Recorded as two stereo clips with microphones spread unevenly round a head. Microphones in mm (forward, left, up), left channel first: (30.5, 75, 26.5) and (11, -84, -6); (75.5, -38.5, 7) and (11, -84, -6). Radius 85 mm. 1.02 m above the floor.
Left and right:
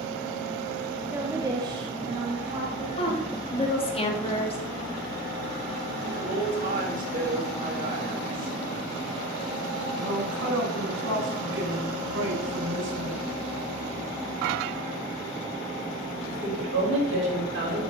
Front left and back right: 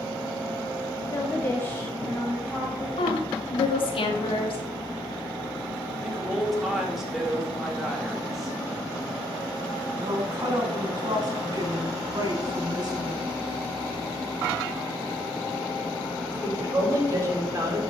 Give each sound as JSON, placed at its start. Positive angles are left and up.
{"t": 1.1, "sound": "a woman speaking", "azimuth_deg": -25, "distance_m": 1.2}
{"t": 3.0, "sound": "a woman speaking", "azimuth_deg": 20, "distance_m": 2.5}
{"t": 6.0, "sound": "a woman speaking", "azimuth_deg": -60, "distance_m": 4.0}
{"t": 10.0, "sound": "a woman speaking", "azimuth_deg": -105, "distance_m": 5.0}
{"t": 16.3, "sound": "a woman speaking", "azimuth_deg": -90, "distance_m": 6.5}